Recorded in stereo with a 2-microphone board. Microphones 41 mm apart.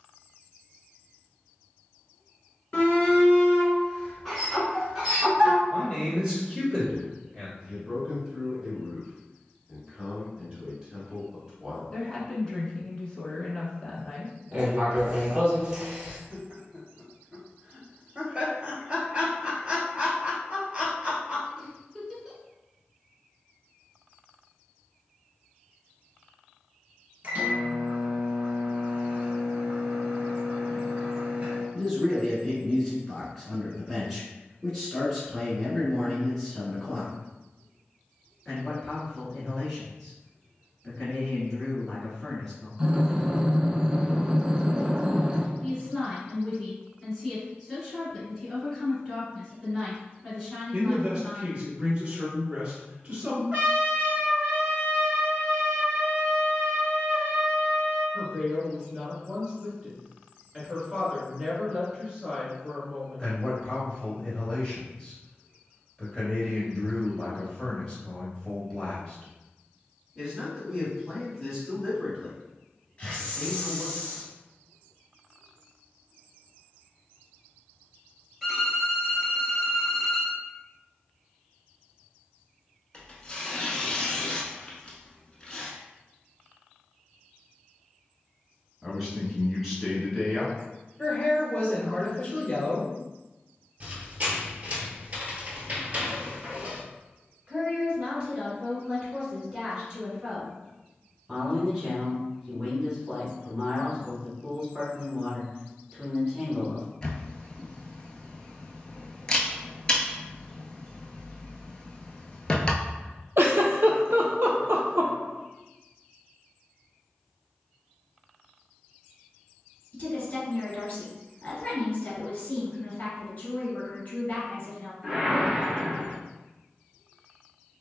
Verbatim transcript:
My name is Cupid. And he had broken through a roof and come into a temple of There twilight. had been drinking and disorder enough that night. El mago tenebroso. There's really a big music box under the bench, which starts playing every morning at seven o'clock. And what powerful inhalations. The Canadian drew like a furnace from. He is sly and witty, and seeth so sharply that he overcometh darkness of the night by the shining In the light of an best eye. case, it brings a certain rest to some Her veil was not once lifted, and her father never left her side for a moment. And what powerful inhalations. The Canadian drew like a furnace going full blast. It is not that we have planned this deliberately. The painful work. I was thinking you'd stay the day out. Her hair was an artificial yellow. Couriers mounted on foam-flecked horses dashed to and fro. Following the channel, he winged his flight for miles over the cool, sparkling water between the tangle of. He took a step nearer Darcy, a threatening step it would seem from the fact that the jewelry worker drew back as if in a.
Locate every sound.
2.7 s a shout: 35° left (ahead or behind), 1.4 m; by 5.6 s 25° right (ahead or behind), 1.6 m
5.7 s a man speaking: 15° right (ahead or behind), 1.4 m
7.6 s a man speaking: 15° right (ahead or behind), 1.7 m
11.9 s a woman speaking: 20° left (ahead or behind), 1.0 m
14.5 s writing: 30° right (ahead or behind), 1.1 m
16.3 s laughter: 25° right (ahead or behind), 1.3 m
21.6 s a giggle: 10° right (ahead or behind), 1.2 m
27.2 s a microwave: 35° right (ahead or behind), 1.5 m
31.7 s a man speaking: 5° left (ahead or behind), 1.7 m
38.5 s a man speaking: 5° left (ahead or behind), 1.4 m
42.8 s breathing: 25° right (ahead or behind), 0.6 m
45.6 s a woman speaking: 5° right (ahead or behind), 1.6 m
50.7 s a man speaking: 25° right (ahead or behind), 1.1 m
53.5 s a trumpet: 30° right (ahead or behind), 1.3 m
58.1 s a woman speaking: 20° right (ahead or behind), 1.8 m
63.2 s a man speaking: 10° left (ahead or behind), 1.8 m
70.2 s a man speaking: 10° right (ahead or behind), 1.6 m
73.0 s a hiss: 25° left (ahead or behind), 1.8 m
78.4 s a violin: 5° right (ahead or behind), 0.9 m
82.9 s tearing paper: 25° left (ahead or behind), 0.7 m
88.8 s a man speaking: 5° right (ahead or behind), 1.3 m
91.0 s a woman speaking: 20° left (ahead or behind), 1.4 m
93.8 s a squeak: 45° right (ahead or behind), 0.9 m
97.5 s a woman speaking: 25° right (ahead or behind), 1.7 m
101.3 s a man speaking: 20° right (ahead or behind), 1.7 m
107.0 s a camera shutter: 25° left (ahead or behind), 0.6 m
113.4 s a giggle: 80° right, 0.6 m
119.9 s a woman speaking: 40° left (ahead or behind), 1.4 m
125.0 s a whoosh: 20° right (ahead or behind), 1.0 m